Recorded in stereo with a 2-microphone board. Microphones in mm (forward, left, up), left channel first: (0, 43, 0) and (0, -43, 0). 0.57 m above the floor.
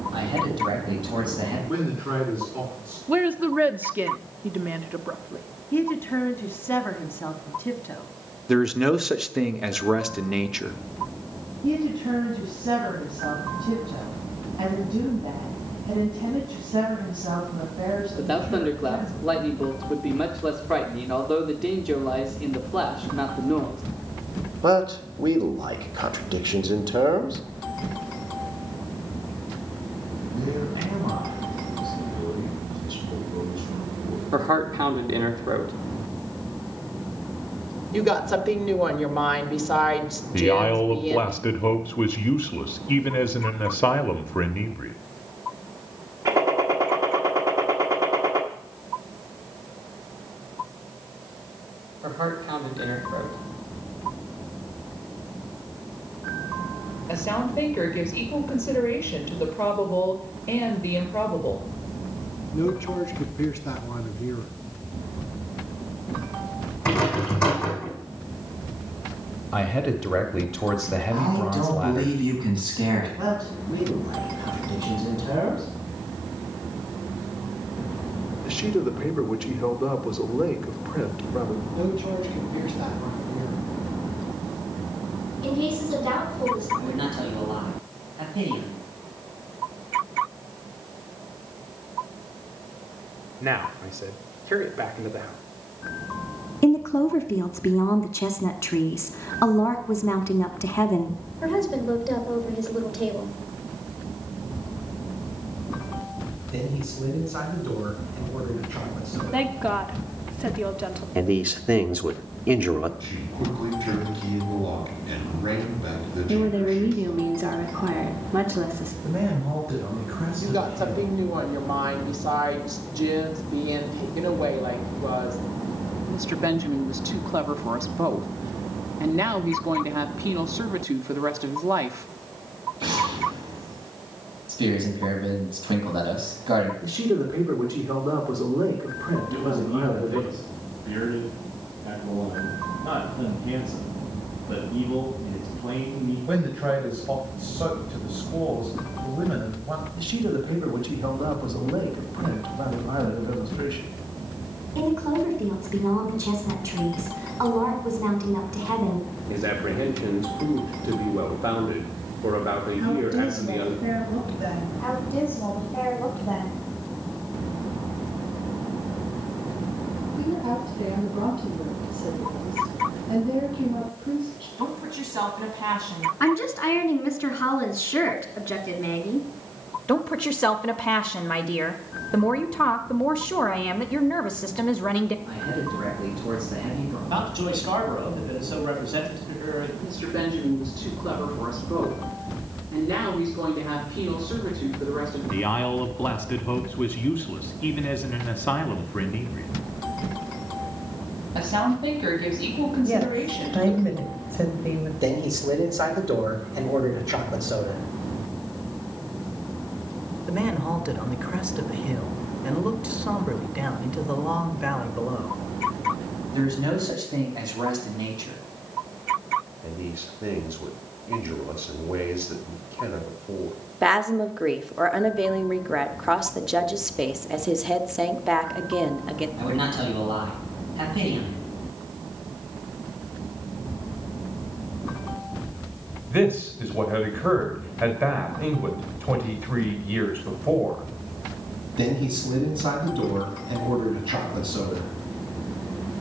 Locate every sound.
0.1 s a man speaking: 70° right (ahead or behind), 3.5 m; by 1.6 s 65° right (ahead or behind), 4.5 m
1.7 s a man speaking: 30° right (ahead or behind), 7.5 m
3.1 s a woman speaking: 20° right (ahead or behind), 0.6 m
5.7 s a woman speaking: 25° left (ahead or behind), 1.0 m
8.5 s a man speaking: 5° right (ahead or behind), 0.7 m
11.6 s a woman speaking: 65° right (ahead or behind), 3.5 m
18.2 s a man speaking: 5° right (ahead or behind), 1.0 m
24.6 s a man speaking: 60° right (ahead or behind), 1.4 m
30.3 s a man speaking: 60° right (ahead or behind), 3.5 m
34.3 s a man speaking: 50° right (ahead or behind), 1.4 m
37.9 s a woman speaking: centre (ahead or behind), 1.4 m
40.3 s a man speaking: 25° left (ahead or behind), 0.6 m
46.2 s a gunshot: 40° right (ahead or behind), 1.0 m
52.0 s a man speaking: 65° right (ahead or behind), 3 m
57.1 s a woman speaking: 25° left (ahead or behind), 2.5 m
62.5 s a man speaking: 35° left (ahead or behind), 1.1 m
66.8 s a rattle: 10° left (ahead or behind), 5 m
69.5 s a man speaking: centre (ahead or behind), 1.0 m
71.1 s a man speaking: 65° right (ahead or behind), 5 m
73.2 s a man speaking: 45° right (ahead or behind), 6 m
78.4 s a man speaking: 10° right (ahead or behind), 1.6 m
81.7 s a man speaking: 75° right (ahead or behind), 4.5 m
85.4 s a woman speaking: 75° right (ahead or behind), 5.5 m
86.8 s a man speaking: 80° right, 3 m
93.4 s a man speaking: 35° right (ahead or behind), 1.3 m
96.6 s a woman speaking: 30° left (ahead or behind), 1.0 m
101.4 s a woman speaking: centre (ahead or behind), 2.5 m
106.5 s a man speaking: 40° right (ahead or behind), 4.5 m
109.3 s a woman speaking: 15° right (ahead or behind), 1.1 m
111.2 s a man speaking: 20° right (ahead or behind), 0.8 m
113.0 s a man speaking: 65° right (ahead or behind), 7 m
116.3 s a woman speaking: 30° right (ahead or behind), 1.3 m
119.0 s a man speaking: 35° right (ahead or behind), 3 m
120.4 s a woman speaking: 50° right (ahead or behind), 1.8 m
126.1 s a woman speaking: 35° right (ahead or behind), 0.7 m
132.8 s an explosion: 65° right (ahead or behind), 1.7 m
134.5 s a man speaking: 75° right (ahead or behind), 3 m
136.8 s a man speaking: 50° right (ahead or behind), 2.0 m
139.3 s a man speaking: 50° right (ahead or behind), 4.5 m
146.3 s a man speaking: 25° right (ahead or behind), 3 m
149.9 s a man speaking: 70° right (ahead or behind), 2.5 m
154.8 s a woman speaking: 40° right (ahead or behind), 4.5 m
159.3 s a man speaking: 50° right (ahead or behind), 1.5 m
162.8 s a woman speaking: 65° right (ahead or behind), 6.5 m
164.8 s a woman speaking: 20° left (ahead or behind), 4.5 m
170.2 s a woman speaking: 70° right (ahead or behind), 5 m
174.6 s a woman speaking: 45° right (ahead or behind), 4 m
176.2 s a woman speaking: 25° left (ahead or behind), 1.4 m
179.9 s a woman speaking: 15° left (ahead or behind), 0.7 m
185.2 s a man speaking: 75° right (ahead or behind), 6 m
187.1 s a man speaking: 65° right (ahead or behind), 3.5 m
189.8 s a woman speaking: 55° right (ahead or behind), 6 m
195.3 s a man speaking: 20° left (ahead or behind), 1.0 m
201.3 s a woman speaking: 70° right (ahead or behind), 4 m
202.8 s a woman speaking: 25° right (ahead or behind), 2.5 m
205.0 s a man speaking: 45° right (ahead or behind), 2.5 m
210.3 s a man speaking: 15° right (ahead or behind), 1.2 m
216.3 s a man speaking: 60° right (ahead or behind), 3 m
219.6 s a man speaking: 30° right (ahead or behind), 1.4 m
223.8 s a woman speaking: 5° right (ahead or behind), 0.8 m
229.4 s a man speaking: 75° right (ahead or behind), 5.5 m
236.1 s a man speaking: 25° right (ahead or behind), 2.5 m
241.8 s a man speaking: 80° right, 4 m